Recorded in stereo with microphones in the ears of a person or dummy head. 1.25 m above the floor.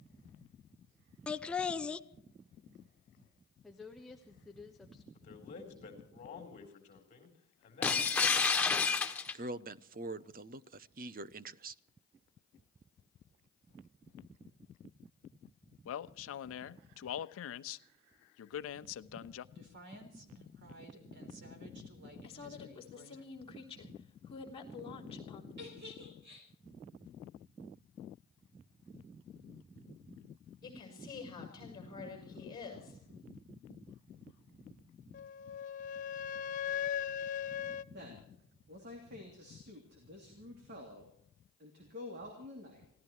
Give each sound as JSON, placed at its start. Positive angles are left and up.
{"t": 1.3, "sound": "laughter", "side_deg": 5, "distance_m": 0.5}
{"t": 3.6, "sound": "a woman speaking", "side_deg": 5, "distance_m": 1.1}
{"t": 5.1, "sound": "a man speaking", "side_deg": 40, "distance_m": 3.5}
{"t": 7.8, "sound": "breaking glass", "side_deg": 10, "distance_m": 1.3}
{"t": 9.3, "sound": "a man speaking", "side_deg": -40, "distance_m": 0.5}
{"t": 15.8, "sound": "a man speaking", "side_deg": 75, "distance_m": 0.9}
{"t": 19.6, "sound": "a woman speaking", "side_deg": -60, "distance_m": 3.5}
{"t": 22.2, "sound": "a woman speaking", "side_deg": 30, "distance_m": 3.5}
{"t": 25.6, "sound": "a giggle", "side_deg": -60, "distance_m": 5.0}
{"t": 30.6, "sound": "a woman speaking", "side_deg": 25, "distance_m": 7.5}
{"t": 35.1, "sound": "a flute", "side_deg": 35, "distance_m": 0.5}
{"t": 37.9, "sound": "a man speaking", "side_deg": -50, "distance_m": 3.0}